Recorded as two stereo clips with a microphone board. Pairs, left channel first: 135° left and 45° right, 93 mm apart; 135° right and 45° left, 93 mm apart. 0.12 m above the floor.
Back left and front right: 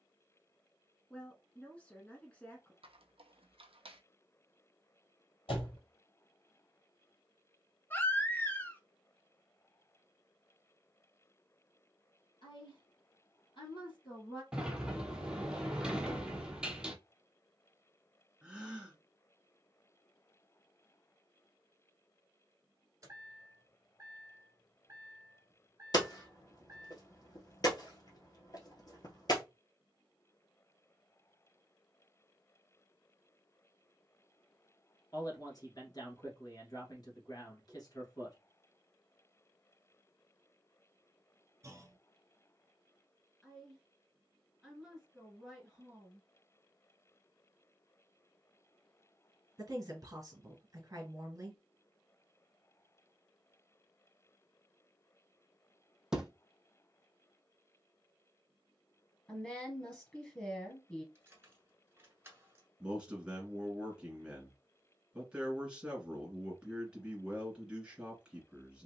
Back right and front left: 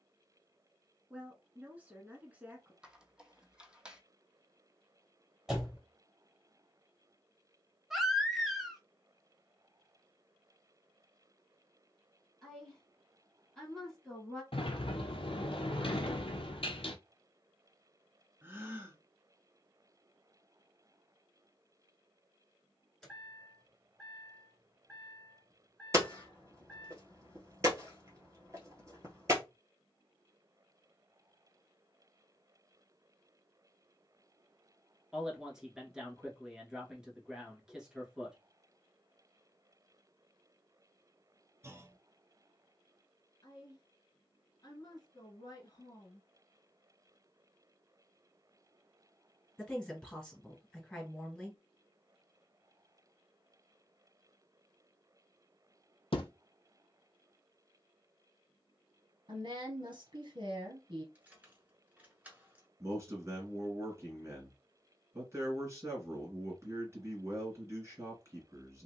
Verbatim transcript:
Well, no, sir, not exactly. I... I must go right... All at once he bent down quickly and, dropping to the ground, kissed her foot. I... I must go right home. The thing's impossible, I cried warmly. A man must be fair, he... Most of them were working men, but there were several who appeared to be well-to-do shopkeepers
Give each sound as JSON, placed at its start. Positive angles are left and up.
{"t": 1.1, "sound": "a woman speaking", "azimuth_deg": 85, "distance_m": 1.1}
{"t": 2.8, "sound": "a squeak", "azimuth_deg": -35, "distance_m": 0.6}
{"t": 5.5, "sound": "a door slam", "azimuth_deg": 125, "distance_m": 2.0}
{"t": 7.9, "sound": "a baby crying", "azimuth_deg": 125, "distance_m": 0.8}
{"t": 12.4, "sound": "a woman speaking", "azimuth_deg": 140, "distance_m": 2.0}
{"t": 14.5, "sound": "a sliding door", "azimuth_deg": -125, "distance_m": 0.7}
{"t": 18.4, "sound": "a gasp", "azimuth_deg": 20, "distance_m": 0.9}
{"t": 23.0, "sound": "a chime", "azimuth_deg": -50, "distance_m": 1.3}
{"t": 25.9, "sound": "hammering", "azimuth_deg": 95, "distance_m": 1.5}
{"t": 35.1, "sound": "a man speaking", "azimuth_deg": 125, "distance_m": 1.5}
{"t": 41.6, "sound": "a clunk", "azimuth_deg": -5, "distance_m": 0.6}
{"t": 43.4, "sound": "a woman speaking", "azimuth_deg": -130, "distance_m": 1.5}
{"t": 49.6, "sound": "a woman speaking", "azimuth_deg": -50, "distance_m": 1.9}
{"t": 56.1, "sound": "a thud", "azimuth_deg": -130, "distance_m": 0.7}
{"t": 59.3, "sound": "a woman speaking", "azimuth_deg": 55, "distance_m": 2.0}
{"t": 61.1, "sound": "keys jangling", "azimuth_deg": -10, "distance_m": 1.1}
{"t": 62.8, "sound": "a man speaking", "azimuth_deg": 30, "distance_m": 1.9}